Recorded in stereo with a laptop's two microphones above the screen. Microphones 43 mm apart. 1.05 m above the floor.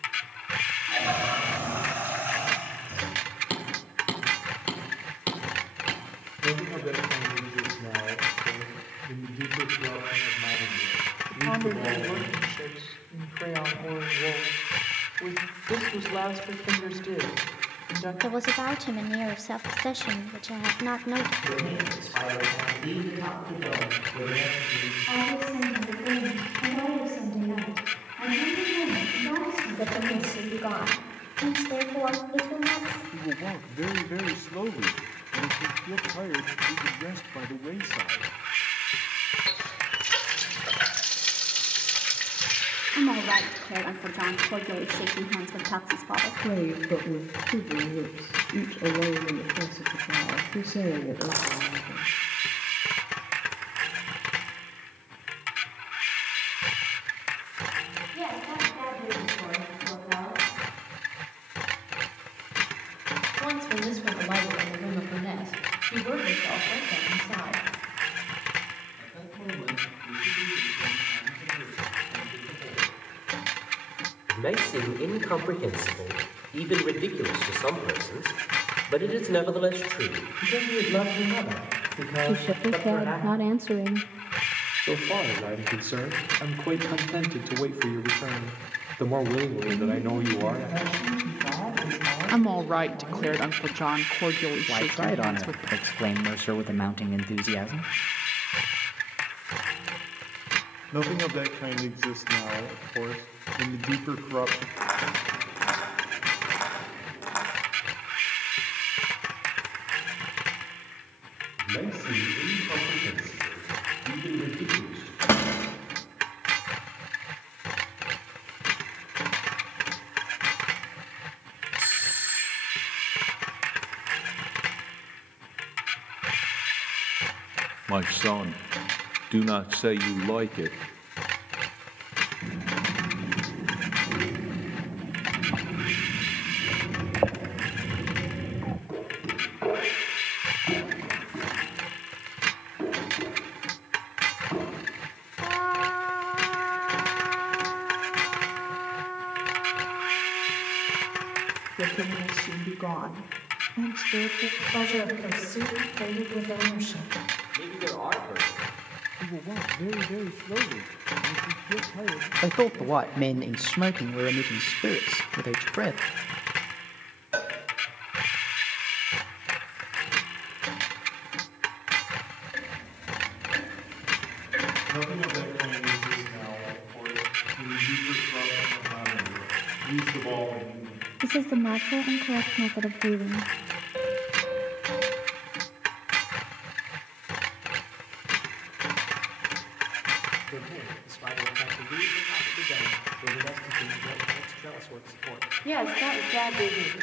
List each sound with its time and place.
0.9 s a toilet flushing: 45° right (ahead or behind), 8 m
3.5 s hammering: 40° left (ahead or behind), 2.5 m
6.4 s a man speaking: 35° right (ahead or behind), 3 m
11.3 s a woman speaking: 25° left (ahead or behind), 3 m
18.2 s a woman speaking: centre (ahead or behind), 0.7 m
21.4 s a man speaking: 35° right (ahead or behind), 7 m
25.1 s a woman speaking: 20° left (ahead or behind), 7.5 m
29.8 s a woman speaking: 55° left (ahead or behind), 4.5 m
33.1 s a man speaking: 65° left (ahead or behind), 1.4 m
39.5 s a running tap: 40° left (ahead or behind), 3 m
42.9 s a woman speaking: 65° right (ahead or behind), 1.8 m
46.4 s a woman speaking: 80° left, 1.3 m
51.2 s a dropped coin: 60° right (ahead or behind), 5.5 m
58.1 s a woman speaking: 35° right (ahead or behind), 9 m
63.4 s a woman speaking: 10° left (ahead or behind), 4.5 m
69.0 s a man speaking: 50° left (ahead or behind), 7.5 m
74.3 s a man speaking: 40° left (ahead or behind), 4 m
80.4 s a man speaking: 55° left (ahead or behind), 4 m
82.2 s a woman speaking: 70° right (ahead or behind), 0.6 m
84.8 s a man speaking: 50° right (ahead or behind), 1.9 m
89.7 s a woman speaking: 65° left (ahead or behind), 6.5 m
92.3 s a woman speaking: 5° left (ahead or behind), 0.8 m
94.7 s a man speaking: 55° left (ahead or behind), 0.9 m
100.9 s a man speaking: 85° right, 1.2 m
104.8 s tapping: 55° left (ahead or behind), 6.5 m
111.6 s a man speaking: centre (ahead or behind), 4 m
115.2 s a door slam: 70° left (ahead or behind), 1.2 m
121.8 s a doorbell: 50° right (ahead or behind), 1.4 m
127.9 s a man speaking: 40° right (ahead or behind), 0.8 m
132.4 s breathing: 45° right (ahead or behind), 0.6 m
138.9 s knocking: 30° right (ahead or behind), 6 m
145.4 s a trumpet: 15° left (ahead or behind), 2 m
151.8 s a woman speaking: 30° left (ahead or behind), 2 m
154.6 s a woman speaking: 70° left (ahead or behind), 4.5 m
157.6 s a man speaking: 5° right (ahead or behind), 3 m
159.2 s a man speaking: 70° left (ahead or behind), 0.9 m
162.4 s a man speaking: 20° left (ahead or behind), 0.6 m
167.3 s a cowbell: 50° right (ahead or behind), 2.5 m
172.5 s ticking: 15° left (ahead or behind), 4 m
174.9 s a man speaking: 50° left (ahead or behind), 7 m
181.2 s a woman speaking: 75° right (ahead or behind), 0.8 m
183.9 s a piano: 45° right (ahead or behind), 6 m
190.5 s a man speaking: 70° left (ahead or behind), 3 m
195.7 s a woman speaking: 50° left (ahead or behind), 3 m